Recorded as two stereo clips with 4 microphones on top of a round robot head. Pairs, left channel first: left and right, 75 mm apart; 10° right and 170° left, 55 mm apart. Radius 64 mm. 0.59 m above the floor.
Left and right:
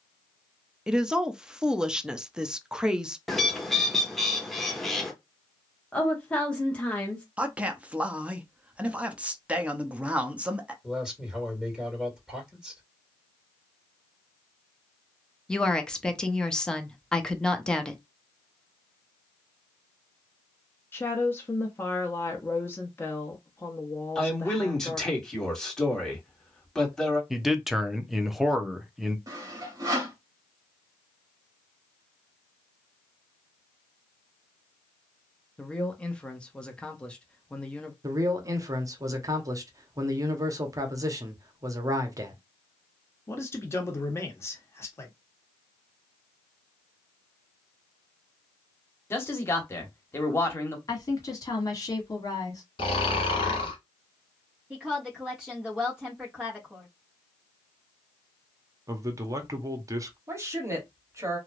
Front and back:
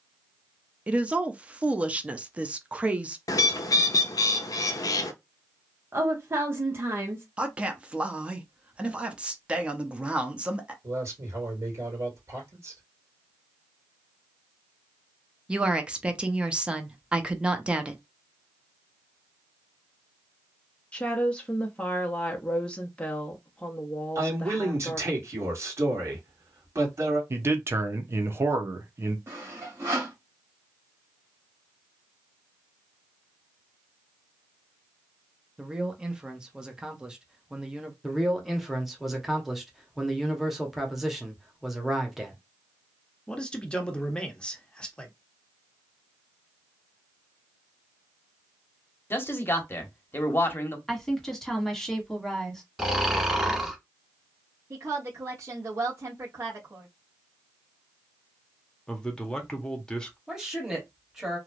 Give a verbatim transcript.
It is all foolishness, this craze. Oh, a thousand times. I can't fly, and if I have to stay on the ground, some... You'll ask me how I make out about the pockets? You are expecting your son. I could not doubt it. Shadows from the firelight rose and fell upon the walls. I'm willing to take your story, but there are... He did turn in horror in... The real inference was accomplished when the uni the real inference was accomplished when the universal proposition was arrived at. What is to be done with the remains? Asked like. Just as he got there, they were watering the... I think just how my shape will rise. He called the collection the Well-Tempered Clavichord. Of the delectable disc... Why shouldn't it, Char?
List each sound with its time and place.
0.9 s a woman speaking: 160° right, 0.6 m
3.3 s a bird: 5° left, 0.6 m
5.9 s a woman speaking: 160° left, 1.1 m
7.4 s a man speaking: 145° right, 0.8 m
10.8 s a man speaking: 175° right, 2 m
15.5 s a woman speaking: 150° left, 0.8 m
20.9 s a woman speaking: 55° left, 0.9 m
24.1 s a man speaking: 170° left, 2.0 m
27.3 s a man speaking: 175° right, 0.8 m
29.3 s sawing: 130° right, 1.3 m
35.6 s a man speaking: 130° left, 0.9 m
38.0 s a man speaking: 105° right, 1.0 m
43.3 s a man speaking: 60° left, 1.1 m
49.1 s a man speaking: 35° left, 1.1 m
50.9 s a woman speaking: 75° left, 1.5 m
52.8 s snoring: 85° left, 1.1 m
54.7 s a woman speaking: 170° right, 1.4 m
58.9 s a man speaking: 80° right, 0.8 m
60.3 s a woman speaking: 115° right, 1.5 m